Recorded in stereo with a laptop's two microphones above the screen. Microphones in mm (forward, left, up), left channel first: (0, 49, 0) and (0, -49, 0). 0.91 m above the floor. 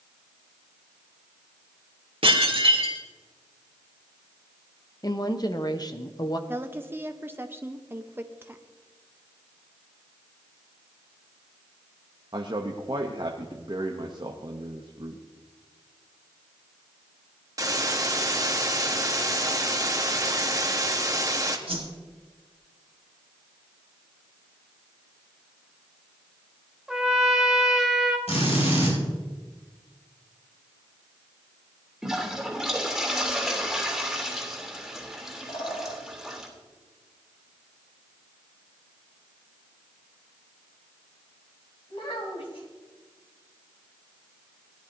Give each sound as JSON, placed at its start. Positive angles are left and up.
{"t": 2.2, "sound": "dishes clattering", "side_deg": -65, "distance_m": 1.9}
{"t": 5.0, "sound": "a woman speaking", "side_deg": 40, "distance_m": 0.8}
{"t": 6.5, "sound": "a woman speaking", "side_deg": -20, "distance_m": 0.9}
{"t": 12.3, "sound": "a man speaking", "side_deg": -50, "distance_m": 0.8}
{"t": 17.6, "sound": "a hiss", "side_deg": -35, "distance_m": 1.3}
{"t": 21.7, "sound": "a whoosh", "side_deg": -65, "distance_m": 1.6}
{"t": 26.9, "sound": "a trumpet", "side_deg": -5, "distance_m": 1.3}
{"t": 28.3, "sound": "a drill", "side_deg": 85, "distance_m": 5.5}
{"t": 32.0, "sound": "a toilet flushing", "side_deg": 0, "distance_m": 3.0}
{"t": 35.5, "sound": "a bird", "side_deg": 65, "distance_m": 4.5}
{"t": 41.9, "sound": "a child speaking", "side_deg": 65, "distance_m": 4.0}